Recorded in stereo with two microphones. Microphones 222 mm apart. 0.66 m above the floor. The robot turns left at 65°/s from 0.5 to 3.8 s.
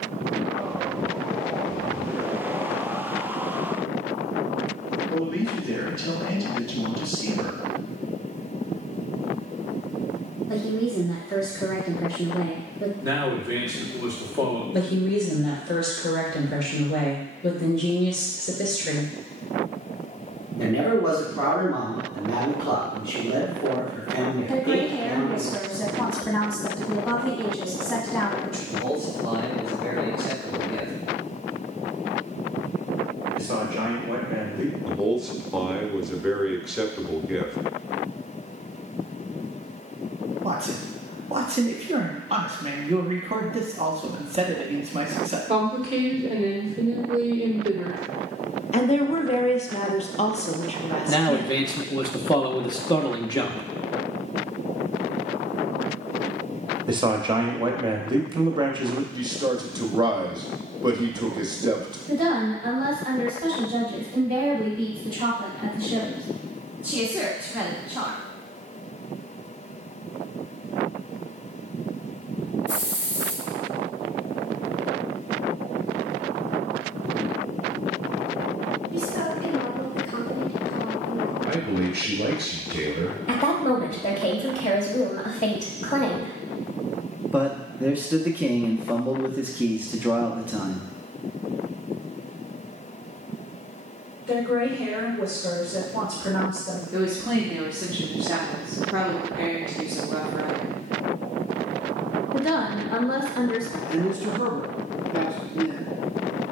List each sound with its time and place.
5.1 s a man speaking: 45° left (ahead or behind), 1.7 m
10.5 s a woman speaking: 15° left (ahead or behind), 0.9 m
13.0 s a man speaking: 15° right (ahead or behind), 1.4 m
14.7 s a woman speaking: 50° left (ahead or behind), 2 m
20.6 s a man speaking: 20° left (ahead or behind), 1.9 m
24.5 s a woman speaking: 5° left (ahead or behind), 1.2 m
28.7 s a man speaking: 45° right (ahead or behind), 1.8 m
33.3 s a man speaking: 40° right (ahead or behind), 1.7 m
34.9 s a man speaking: centre (ahead or behind), 0.6 m
40.4 s a man speaking: 30° right (ahead or behind), 0.8 m
45.5 s a woman speaking: 25° right (ahead or behind), 1.5 m
48.7 s a woman speaking: 30° left (ahead or behind), 0.5 m
51.1 s a man speaking: 20° left (ahead or behind), 0.5 m
56.9 s a man speaking: 20° right (ahead or behind), 0.6 m
59.1 s a man speaking: 20° right (ahead or behind), 0.7 m
62.1 s a woman speaking: 40° right (ahead or behind), 1.8 m
66.8 s a woman speaking: 5° right (ahead or behind), 0.9 m
72.7 s a hiss: 55° left (ahead or behind), 0.8 m
78.9 s a woman speaking: 50° right (ahead or behind), 2 m
81.5 s a man speaking: 50° right (ahead or behind), 0.7 m
83.3 s a woman speaking: 35° left (ahead or behind), 1.3 m
87.3 s a man speaking: 5° right (ahead or behind), 0.5 m
94.3 s a woman speaking: 45° left (ahead or behind), 2.5 m
96.9 s a woman speaking: 20° right (ahead or behind), 1.1 m
102.3 s a woman speaking: 40° left (ahead or behind), 0.9 m
103.9 s a man speaking: 35° right (ahead or behind), 1.1 m